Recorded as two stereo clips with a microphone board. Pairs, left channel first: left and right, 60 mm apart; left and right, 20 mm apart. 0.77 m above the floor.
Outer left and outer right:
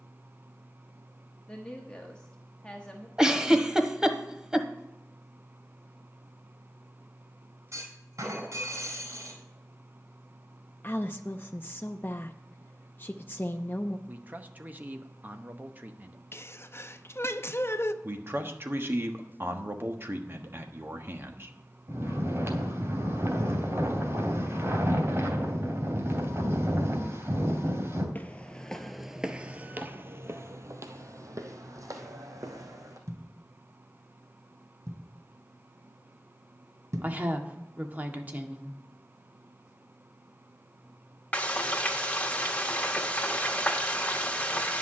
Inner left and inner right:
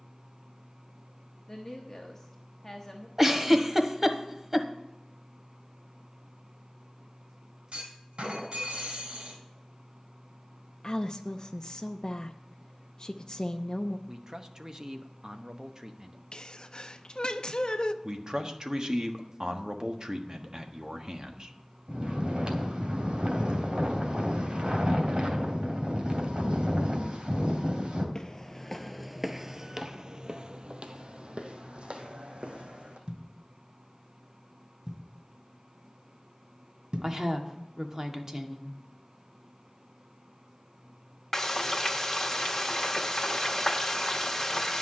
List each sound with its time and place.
1.5 s a woman speaking: 20° left (ahead or behind), 1.1 m
3.2 s a giggle: 15° right (ahead or behind), 1.1 m
7.7 s a clunk: 60° right (ahead or behind), 4.5 m
10.8 s a woman speaking: 35° left (ahead or behind), 0.5 m
14.1 s a man speaking: 30° right (ahead or behind), 0.8 m
16.3 s a sneeze: 45° left (ahead or behind), 0.6 m
18.0 s a man speaking: 40° right (ahead or behind), 1.3 m
21.9 s snoring: 50° right (ahead or behind), 3 m
28.1 s footsteps: 30° left (ahead or behind), 0.9 m; by 33.0 s 70° right (ahead or behind), 2.5 m
33.1 s a thud: 60° right (ahead or behind), 2.0 m
37.0 s a woman speaking: 30° right (ahead or behind), 1.4 m
41.3 s frying: 20° left (ahead or behind), 1.3 m